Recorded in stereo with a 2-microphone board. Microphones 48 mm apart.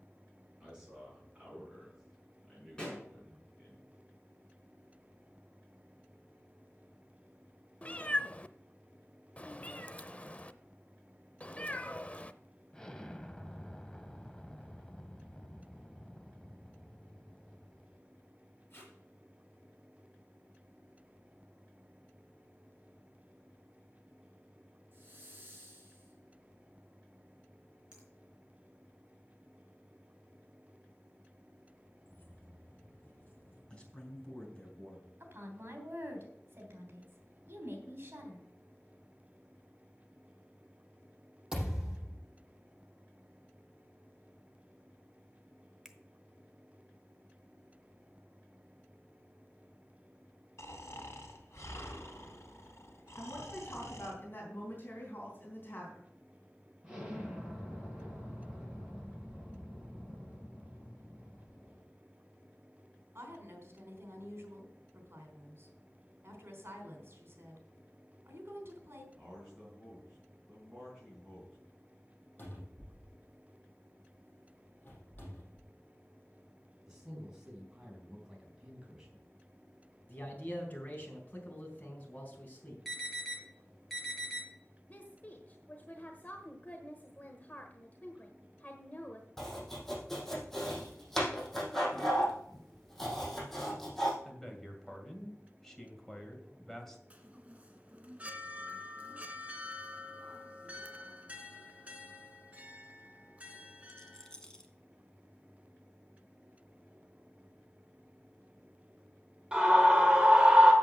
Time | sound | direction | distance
0.6 | a man speaking | 25° right (ahead or behind) | 7.5 m
2.8 | a pop | 15° left (ahead or behind) | 5 m
7.8 | a cat meowing | 25° left (ahead or behind) | 0.5 m
12.7 | an explosion | 10° left (ahead or behind) | 0.9 m
18.7 | tape being pulled | 45° left (ahead or behind) | 5 m
24.9 | a hiss | 40° right (ahead or behind) | 5 m
27.9 | a finger snap | 20° right (ahead or behind) | 3.5 m
32.0 | keys jangling | 35° left (ahead or behind) | 4.5 m
33.7 | a man speaking | 15° left (ahead or behind) | 4 m
35.2 | a woman speaking | 50° right (ahead or behind) | 3.5 m
41.5 | a thud | 20° right (ahead or behind) | 7.5 m
45.9 | a finger snap | 10° right (ahead or behind) | 1.0 m
50.6 | snoring | 70° left (ahead or behind) | 2.5 m
53.1 | a woman speaking | 40° left (ahead or behind) | 3.5 m
56.8 | an explosion | 15° right (ahead or behind) | 7 m
63.1 | a woman speaking | 50° right (ahead or behind) | 3.5 m
69.2 | a man speaking | 15° right (ahead or behind) | 4.5 m
72.4 | a cupboard door | 35° left (ahead or behind) | 5 m
76.9 | a man speaking | 15° right (ahead or behind) | 3.5 m
80.1 | a man speaking | 30° left (ahead or behind) | 4 m
82.8 | an alarm | centre (ahead or behind) | 6 m
84.9 | a woman speaking | 35° left (ahead or behind) | 1.3 m
89.4 | chopping | 5° left (ahead or behind) | 4 m
94.2 | a man speaking | 5° left (ahead or behind) | 2 m
97.1 | a chime | 30° right (ahead or behind) | 1.3 m
103.9 | a rattle | 10° left (ahead or behind) | 1.5 m
109.5 | a scream | 20° right (ahead or behind) | 1.2 m